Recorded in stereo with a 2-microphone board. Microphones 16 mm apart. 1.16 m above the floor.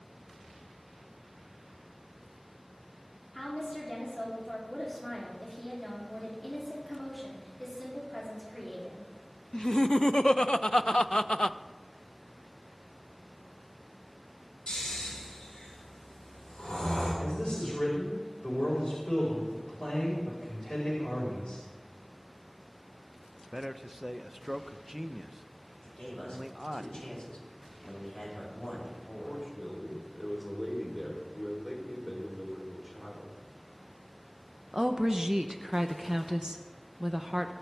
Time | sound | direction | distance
3.3 | a woman speaking | 15° left (ahead or behind) | 3 m
9.5 | laughter | 60° left (ahead or behind) | 0.5 m
14.7 | snoring | 85° left | 9 m
17.2 | a man speaking | 65° left (ahead or behind) | 5 m
23.5 | a man speaking | 35° right (ahead or behind) | 0.6 m
25.8 | a man speaking | 70° left (ahead or behind) | 6.5 m
29.2 | a man speaking | 15° left (ahead or behind) | 3.5 m
34.7 | a woman speaking | 40° right (ahead or behind) | 0.7 m